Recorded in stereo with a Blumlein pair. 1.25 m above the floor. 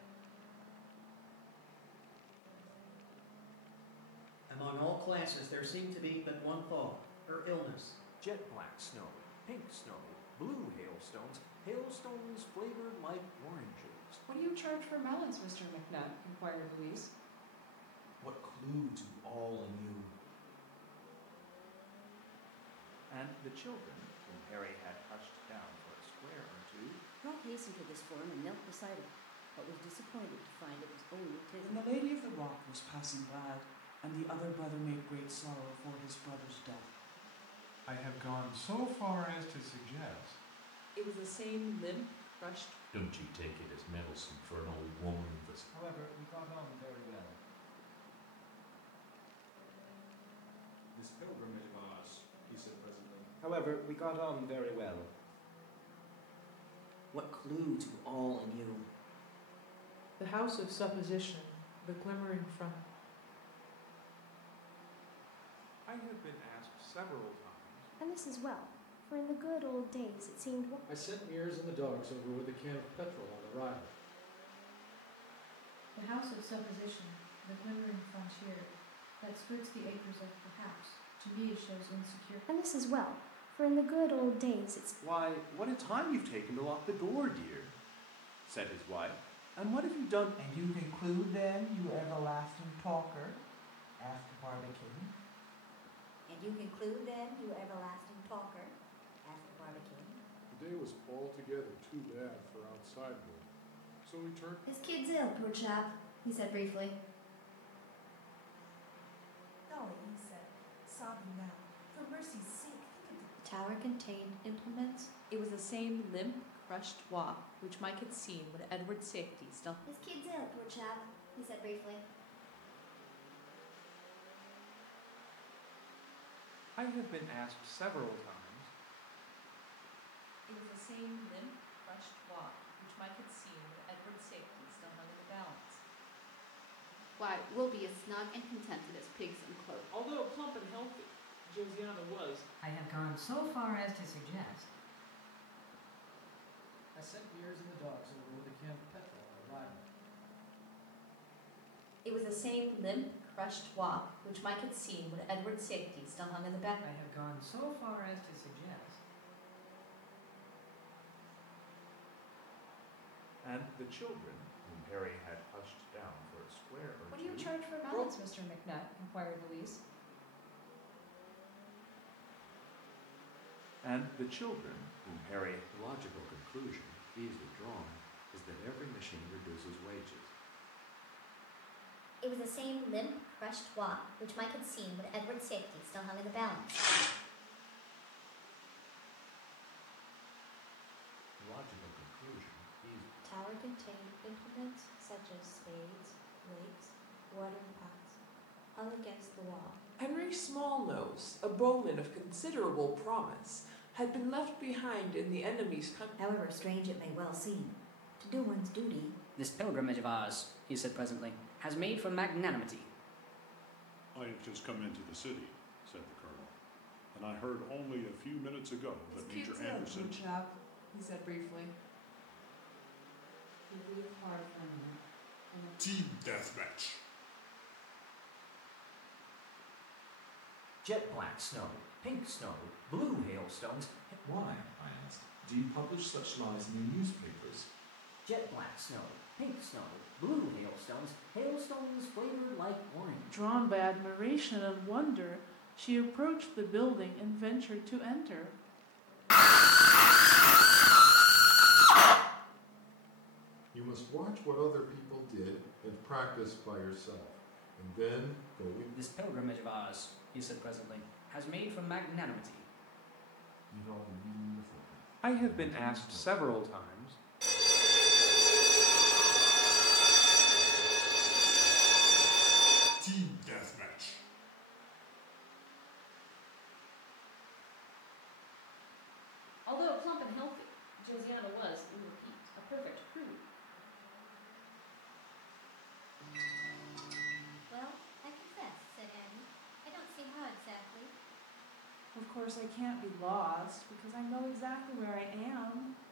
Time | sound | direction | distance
4.5 | a man speaking | 65° left | 0.8 m
8.2 | a man speaking | 35° left | 0.6 m
14.3 | a woman speaking | 55° right | 0.6 m
18.2 | a man speaking | 10° right | 1.1 m
23.1 | a man speaking | 35° right | 0.6 m
27.2 | a woman speaking | 30° right | 0.5 m
31.6 | a woman speaking | 15° left | 0.9 m
37.9 | a man speaking | 5° right | 1.1 m
41.0 | a woman speaking | 5° left | 0.8 m
42.9 | a man speaking | 5° left | 1.0 m
45.7 | a man speaking | 5° right | 1.1 m
50.9 | a man speaking | 70° left | 0.7 m
53.4 | a man speaking | 20° right | 0.8 m
57.1 | a man speaking | 25° right | 0.7 m
60.2 | a woman speaking | 30° left | 0.7 m
65.9 | a man speaking | 40° right | 0.6 m
68.0 | a woman speaking | 20° left | 0.5 m
70.9 | a man speaking | straight ahead | 0.8 m
76.0 | a woman speaking | 65° right | 0.9 m
82.5 | a woman speaking | 35° right | 0.5 m
85.0 | a man speaking | 15° right | 0.7 m
90.4 | a woman speaking | 5° right | 1.1 m
96.3 | a woman speaking | 5° right | 0.9 m
100.5 | a man speaking | 10° right | 0.8 m
104.7 | a woman speaking | 60° left | 0.8 m
109.7 | a woman speaking | 5° right | 1.1 m
113.4 | a woman speaking | 35° right | 0.6 m
115.3 | a woman speaking | 25° left | 0.5 m
119.9 | a woman speaking | 20° right | 0.8 m
126.8 | a man speaking | 40° right | 0.5 m
130.5 | a woman speaking | 30° right | 0.9 m
137.2 | a woman speaking | 25° left | 0.6 m
139.9 | a woman speaking | 15° right | 0.8 m
142.6 | a man speaking | straight ahead | 1.1 m
146.9 | a man speaking | 15° right | 1.0 m
152.1 | a woman speaking | 20° right | 0.9 m
156.8 | a man speaking | 60° right | 0.8 m
163.4 | a man speaking | 10° right | 0.8 m
167.1 | a woman speaking | straight ahead | 1.0 m
173.8 | a man speaking | 20° right | 0.6 m
175.7 | a man speaking | 10° left | 0.7 m
182.2 | a woman speaking | 5° right | 1.0 m
186.7 | tearing paper | 40° left | 0.6 m
191.4 | a man speaking | 5° left | 0.9 m
193.2 | a woman speaking | 5° right | 0.9 m
200.0 | a woman speaking | 15° right | 0.8 m
206.2 | a woman speaking | 40° right | 0.7 m
209.4 | a man speaking | 15° right | 0.5 m
214.2 | a man speaking | 5° left | 0.6 m
219.1 | a woman speaking | 5° left | 1.0 m
223.7 | a woman speaking | 65° right | 0.7 m
225.8 | a man speaking | 40° left | 0.6 m
230.8 | a man speaking | 15° right | 1.0 m
234.2 | a man speaking | 60° right | 0.7 m
238.3 | a man speaking | 50° left | 0.5 m
243.3 | a woman speaking | 20° right | 0.6 m
249.3 | a scream | 30° left | 0.5 m
253.7 | a man speaking | 5° left | 1.0 m
258.9 | a man speaking | 30° left | 0.8 m
263.7 | a man speaking | straight ahead | 1.1 m
265.2 | a man speaking | 5° left | 0.6 m
267.4 | a bell | straight ahead | 0.9 m
273.0 | a man speaking | 5° left | 1.0 m
279.7 | a woman speaking | 65° left | 0.5 m
286.2 | a microwave | 35° right | 0.7 m
287.7 | a woman speaking | 40° right | 0.8 m
292.1 | a woman speaking | 35° right | 0.7 m